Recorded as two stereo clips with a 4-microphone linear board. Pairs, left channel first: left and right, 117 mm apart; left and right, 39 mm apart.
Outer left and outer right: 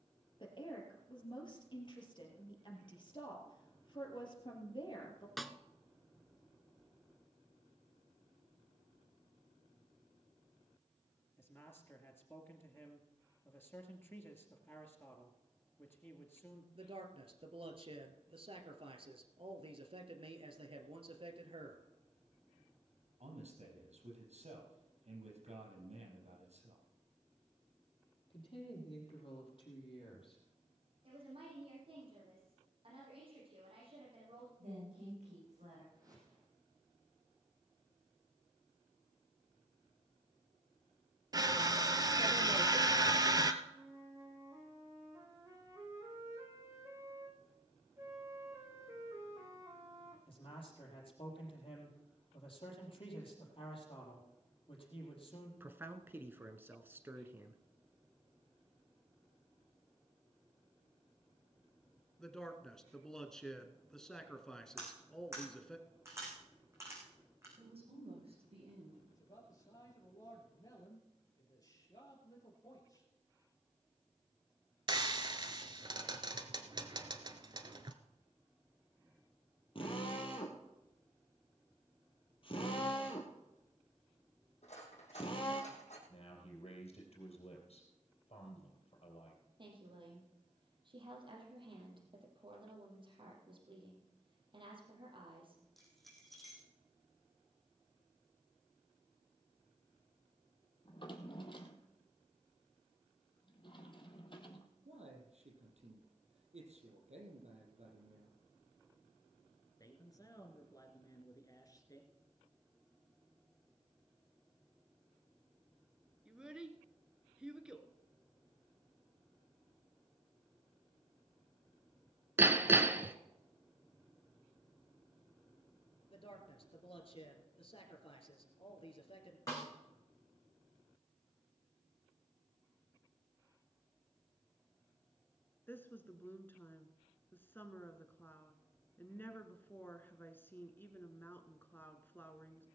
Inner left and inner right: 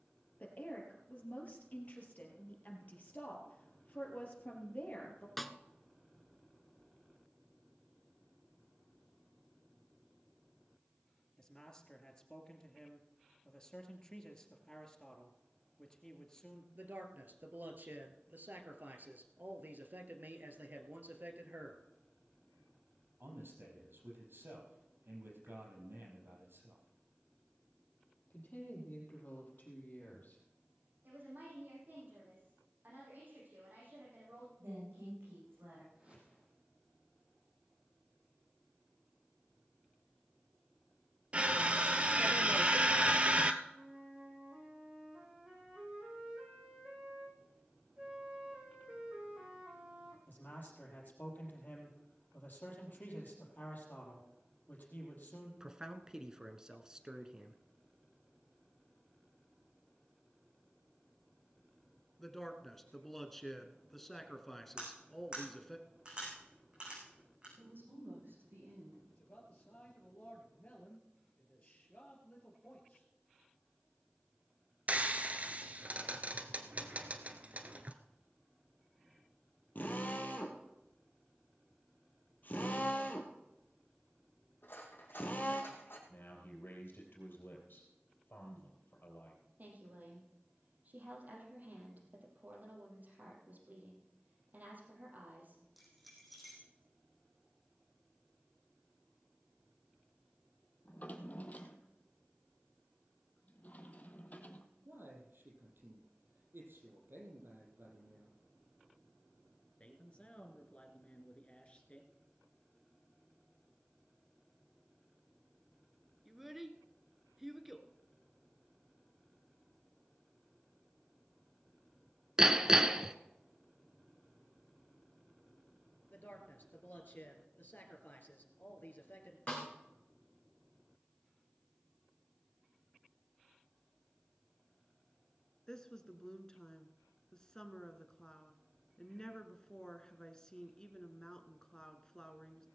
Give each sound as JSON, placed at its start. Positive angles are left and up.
{"t": 0.4, "sound": "a woman speaking", "side_deg": 40, "distance_m": 3.0}
{"t": 5.4, "sound": "a snare drum", "side_deg": 0, "distance_m": 0.6}
{"t": 11.4, "sound": "a man speaking", "side_deg": 20, "distance_m": 2.0}
{"t": 16.8, "sound": "a man speaking", "side_deg": -55, "distance_m": 1.8}
{"t": 23.2, "sound": "a man speaking", "side_deg": -70, "distance_m": 4.5}
{"t": 28.3, "sound": "a woman speaking", "side_deg": 50, "distance_m": 4.5}
{"t": 31.0, "sound": "a woman speaking", "side_deg": -50, "distance_m": 5.5}
{"t": 34.6, "sound": "a woman speaking", "side_deg": -75, "distance_m": 9.0}
{"t": 35.9, "sound": "a whoosh", "side_deg": -30, "distance_m": 5.0}
{"t": 41.3, "sound": "crushing", "side_deg": -35, "distance_m": 0.8}
{"t": 43.6, "sound": "a flute", "side_deg": -25, "distance_m": 3.5}
{"t": 50.3, "sound": "a man speaking", "side_deg": 50, "distance_m": 4.5}
{"t": 55.6, "sound": "a man speaking", "side_deg": -20, "distance_m": 1.0}
{"t": 62.2, "sound": "a man speaking", "side_deg": 5, "distance_m": 1.3}
{"t": 64.8, "sound": "cutlery clinking", "side_deg": -25, "distance_m": 5.0}
{"t": 67.6, "sound": "a woman speaking", "side_deg": -55, "distance_m": 7.0}
{"t": 69.1, "sound": "a man speaking", "side_deg": 30, "distance_m": 3.0}
{"t": 74.9, "sound": "frying", "side_deg": -40, "distance_m": 1.0}
{"t": 79.8, "sound": "a drill", "side_deg": 50, "distance_m": 2.0}
{"t": 84.6, "sound": "cutlery clinking", "side_deg": 70, "distance_m": 2.5}
{"t": 86.1, "sound": "a man speaking", "side_deg": 60, "distance_m": 3.5}
{"t": 89.6, "sound": "a woman speaking", "side_deg": -45, "distance_m": 4.0}
{"t": 95.8, "sound": "keys jangling", "side_deg": 0, "distance_m": 4.0}
{"t": 100.8, "sound": "a drawer", "side_deg": 45, "distance_m": 1.3}
{"t": 104.8, "sound": "a man speaking", "side_deg": -70, "distance_m": 4.5}
{"t": 109.8, "sound": "a man speaking", "side_deg": 30, "distance_m": 1.9}
{"t": 116.2, "sound": "a child speaking", "side_deg": -5, "distance_m": 1.2}
{"t": 122.4, "sound": "hammering", "side_deg": -20, "distance_m": 0.7}
{"t": 126.1, "sound": "a man speaking", "side_deg": 50, "distance_m": 2.5}
{"t": 129.5, "sound": "a snare drum", "side_deg": 30, "distance_m": 4.5}
{"t": 135.7, "sound": "a woman speaking", "side_deg": 20, "distance_m": 1.1}